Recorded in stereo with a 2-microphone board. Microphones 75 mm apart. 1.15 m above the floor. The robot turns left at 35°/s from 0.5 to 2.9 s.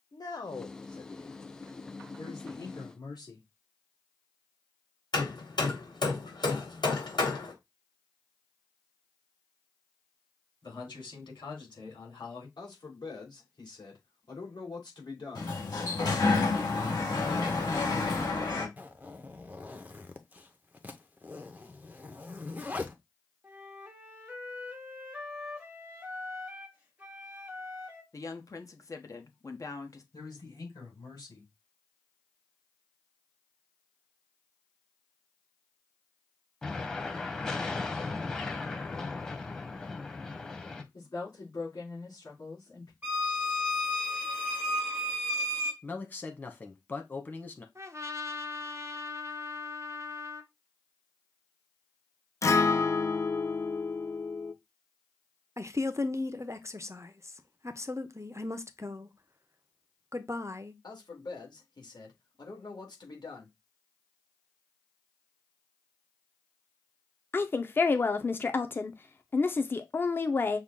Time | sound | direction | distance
0.1 | a man speaking | 120° left | 0.7 m
2.2 | a man speaking | 80° left | 2 m
5.1 | hammering | 80° left | 2.5 m
10.6 | a man speaking | 75° left (ahead or behind) | 4 m
12.6 | a man speaking | 70° left (ahead or behind) | 2.5 m
15.3 | a sliding door | 60° left (ahead or behind) | 2.5 m
18.8 | a zipper | 20° right (ahead or behind) | 0.7 m
23.4 | a flute | 20° right (ahead or behind) | 1.1 m
28.1 | a woman speaking | 50° left (ahead or behind) | 0.9 m
30.1 | a man speaking | 65° left (ahead or behind) | 4.5 m
36.6 | an explosion | 10° left (ahead or behind) | 0.7 m
40.9 | a woman speaking | 60° left (ahead or behind) | 3.5 m
43.0 | a violin | 20° right (ahead or behind) | 1.5 m
45.8 | a man speaking | 25° left (ahead or behind) | 1.1 m
47.8 | a trumpet | 35° right (ahead or behind) | 0.7 m
52.4 | a guitar | 40° left (ahead or behind) | 0.5 m
55.6 | a woman speaking | 40° right (ahead or behind) | 0.6 m
60.8 | a man speaking | 70° left (ahead or behind) | 1.8 m
67.3 | a woman speaking | 30° left (ahead or behind) | 0.5 m